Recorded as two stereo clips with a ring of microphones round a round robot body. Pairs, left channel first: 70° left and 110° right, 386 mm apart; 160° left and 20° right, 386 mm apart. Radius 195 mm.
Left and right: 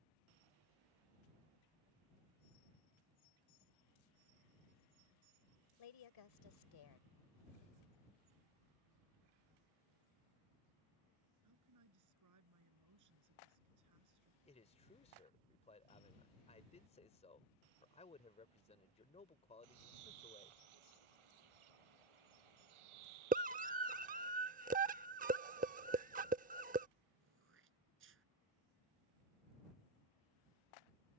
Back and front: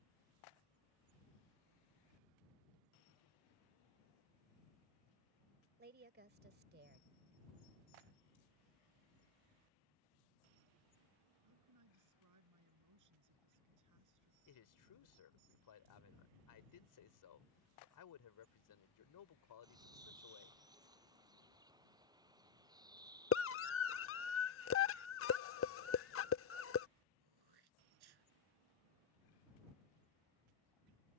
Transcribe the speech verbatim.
Lady Augusta stared. How can I describe my emotions at this catastrophe? It is true, sir, replied Avenant. I did say so. I would have represented your noble qualities in such a way.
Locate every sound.
5.8 s a woman speaking: 40° left
11.4 s a woman speaking: 65° right
14.5 s a man speaking: 140° left
19.6 s a bird: 105° right
23.3 s a scream: 170° right
27.2 s throat clearing: 55° right